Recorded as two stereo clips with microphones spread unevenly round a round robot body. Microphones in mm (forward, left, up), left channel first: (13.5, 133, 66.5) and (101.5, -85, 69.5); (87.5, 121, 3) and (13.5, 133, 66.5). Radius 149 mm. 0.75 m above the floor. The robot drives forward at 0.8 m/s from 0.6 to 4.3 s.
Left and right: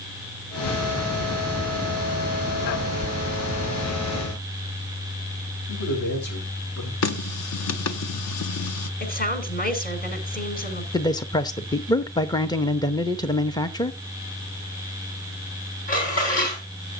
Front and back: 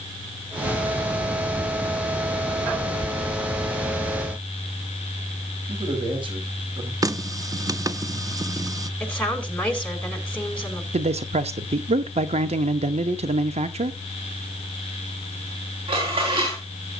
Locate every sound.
5.7 s a man speaking: 145° left, 4.5 m
7.0 s a running tap: 110° left, 0.9 m
9.0 s a woman speaking: 65° left, 6.5 m
10.9 s a man speaking: 175° left, 0.8 m
15.9 s dishes clattering: 175° left, 4.5 m